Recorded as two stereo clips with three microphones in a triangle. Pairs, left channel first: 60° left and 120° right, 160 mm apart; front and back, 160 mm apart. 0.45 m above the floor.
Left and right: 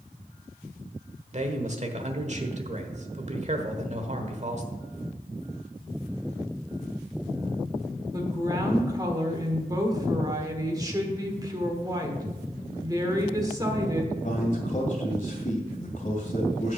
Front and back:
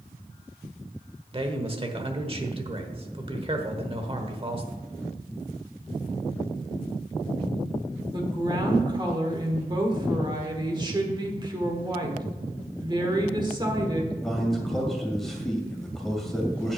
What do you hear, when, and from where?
1.3 s a man speaking: 140° right, 1.1 m
8.1 s a woman speaking: 155° right, 1.4 m
14.2 s a man speaking: 90° left, 2 m